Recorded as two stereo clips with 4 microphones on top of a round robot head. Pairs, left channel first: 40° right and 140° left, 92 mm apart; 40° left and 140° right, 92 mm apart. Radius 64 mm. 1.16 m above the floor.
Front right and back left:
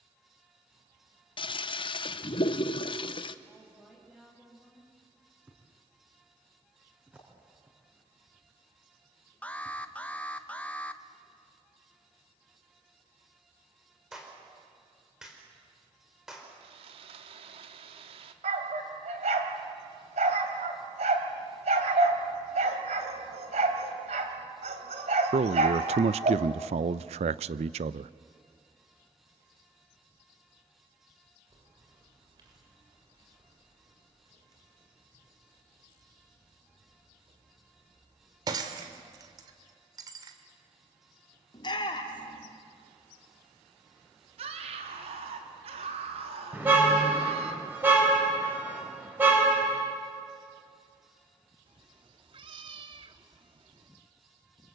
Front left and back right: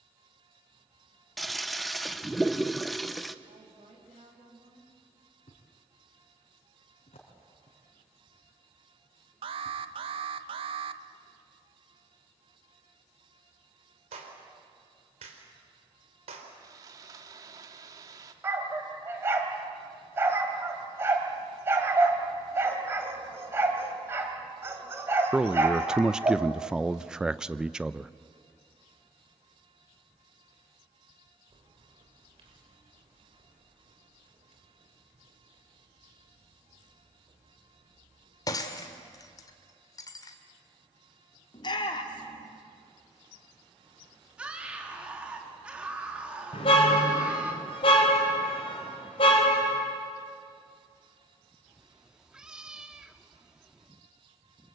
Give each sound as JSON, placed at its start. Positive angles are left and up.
{"t": 1.4, "sound": "a toilet flushing", "azimuth_deg": -50, "distance_m": 0.8}
{"t": 3.5, "sound": "a woman speaking", "azimuth_deg": -140, "distance_m": 6.0}
{"t": 5.5, "sound": "a thud", "azimuth_deg": 65, "distance_m": 4.0}
{"t": 9.4, "sound": "an alarm", "azimuth_deg": -115, "distance_m": 0.9}
{"t": 14.1, "sound": "a clap", "azimuth_deg": -135, "distance_m": 4.5}
{"t": 16.6, "sound": "sawing", "azimuth_deg": 170, "distance_m": 1.3}
{"t": 18.4, "sound": "a dog barking", "azimuth_deg": 155, "distance_m": 2.5}
{"t": 25.3, "sound": "a man speaking", "azimuth_deg": 140, "distance_m": 0.6}
{"t": 31.5, "sound": "a bird", "azimuth_deg": -170, "distance_m": 6.5}
{"t": 38.5, "sound": "breaking glass", "azimuth_deg": 90, "distance_m": 1.7}
{"t": 41.5, "sound": "a shout", "azimuth_deg": 0, "distance_m": 3.5}
{"t": 44.4, "sound": "a scream", "azimuth_deg": 140, "distance_m": 3.0}
{"t": 46.5, "sound": "a car horn", "azimuth_deg": 70, "distance_m": 3.5}
{"t": 51.7, "sound": "a cat meowing", "azimuth_deg": 140, "distance_m": 0.7}